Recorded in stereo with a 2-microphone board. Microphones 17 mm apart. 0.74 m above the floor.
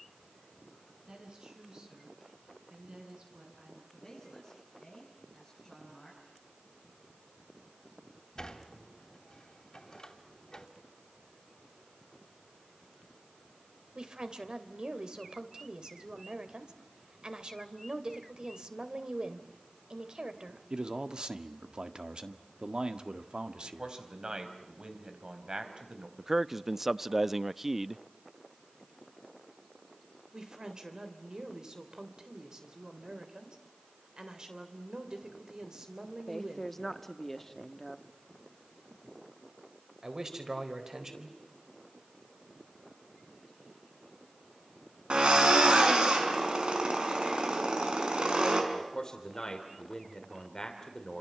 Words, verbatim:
That is true, sir. And that is what I'm pervasive, eh? asked John Mark. We French are not nearly so punctilious as you Americans, and I shall have no difficulty in smuggling you in, in your character. It is all the same, replied Tarzan. The lions would have found us here. In the course of the night, the wind had gone back to the north. The Kirk has been subsidizing Rakid. We French are not nearly so punctilious as you Americans, and I shall have no difficulty in smuggling you in. Faith, there's not to be ashamed of. I wish to draw your attention of the night, the wind had gone back to the north.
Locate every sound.
1.1 s a woman speaking: 65° right (ahead or behind), 7 m
3.9 s a man speaking: 10° left (ahead or behind), 9 m
8.4 s a sliding door: 45° left (ahead or behind), 2.5 m
13.9 s a woman speaking: 55° right (ahead or behind), 2.5 m
20.7 s a man speaking: 55° right (ahead or behind), 1.6 m
23.6 s a man speaking: 55° right (ahead or behind), 3.5 m
26.2 s a man speaking: 15° right (ahead or behind), 0.5 m
30.3 s a woman speaking: 45° right (ahead or behind), 3.5 m
36.3 s a woman speaking: 20° left (ahead or behind), 1.5 m
40.0 s a man speaking: 30° right (ahead or behind), 4 m
45.1 s a drill: 75° right (ahead or behind), 5 m
48.7 s a man speaking: 40° left (ahead or behind), 2.5 m